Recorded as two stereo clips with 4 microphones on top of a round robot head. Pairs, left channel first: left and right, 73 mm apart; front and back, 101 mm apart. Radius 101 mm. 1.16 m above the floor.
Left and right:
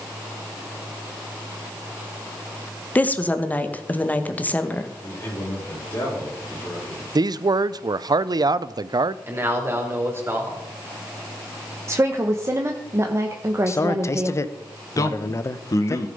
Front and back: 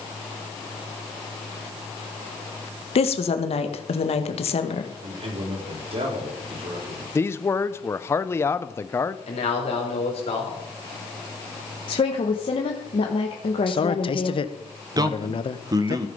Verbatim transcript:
This was on the night of the ninth of December. These words were hardly out of the garden. And now thou knowest all. Sprinkle with cinnamon, nutmeg, and grated lemon. Someone tasted it, not of another. Who knew?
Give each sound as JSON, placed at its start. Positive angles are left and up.
{"t": 3.0, "sound": "a woman speaking", "azimuth_deg": 20, "distance_m": 1.1}
{"t": 5.0, "sound": "a man speaking", "azimuth_deg": 155, "distance_m": 4.0}
{"t": 7.2, "sound": "a man speaking", "azimuth_deg": -65, "distance_m": 0.5}
{"t": 9.3, "sound": "a man speaking", "azimuth_deg": -35, "distance_m": 3.5}
{"t": 11.9, "sound": "a woman speaking", "azimuth_deg": -40, "distance_m": 1.1}
{"t": 13.7, "sound": "a man speaking", "azimuth_deg": 35, "distance_m": 0.8}
{"t": 15.0, "sound": "a man speaking", "azimuth_deg": 130, "distance_m": 1.3}